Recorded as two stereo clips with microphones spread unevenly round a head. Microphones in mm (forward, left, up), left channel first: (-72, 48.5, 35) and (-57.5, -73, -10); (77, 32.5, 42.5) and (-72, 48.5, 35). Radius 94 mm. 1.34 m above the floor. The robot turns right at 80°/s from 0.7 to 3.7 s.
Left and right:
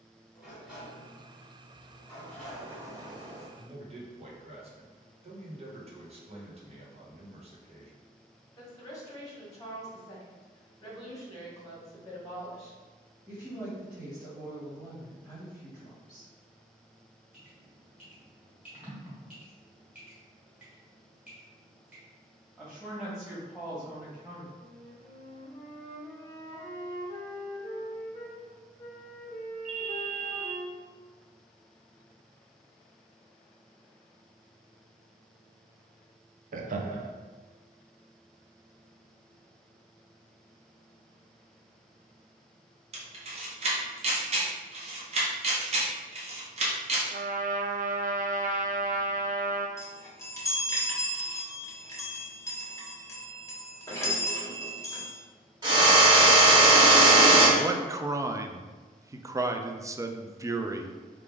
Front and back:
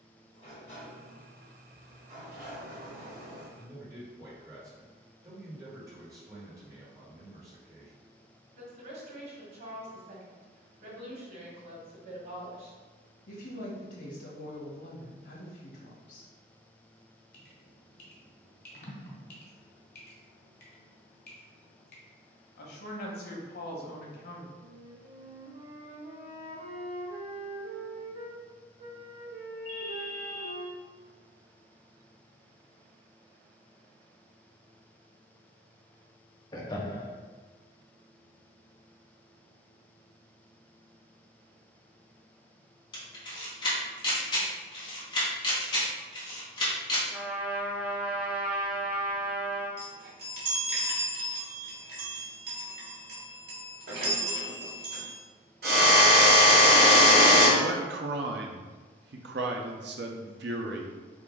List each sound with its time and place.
0.3 s a sliding door: 25° left, 1.8 m; by 3.5 s 110° right, 1.8 m
3.6 s a man speaking: 125° right, 1.4 m; by 7.9 s 115° right, 1.4 m
8.6 s a woman speaking: 155° left, 1.6 m
13.3 s a woman speaking: 5° left, 1.4 m
17.3 s dripping: 5° right, 1.3 m
22.6 s a woman speaking: 5° left, 1.1 m
24.6 s a flute: 170° left, 1.7 m
29.6 s a ringtone: 105° right, 1.6 m
36.5 s laughter: 75° right, 0.6 m
42.9 s a camera shutter: 70° right, 1.1 m
47.1 s a trumpet: 105° right, 0.5 m
49.8 s a chime: 165° left, 1.5 m
55.6 s a drill: 145° right, 1.8 m
57.6 s a man speaking: 155° right, 0.5 m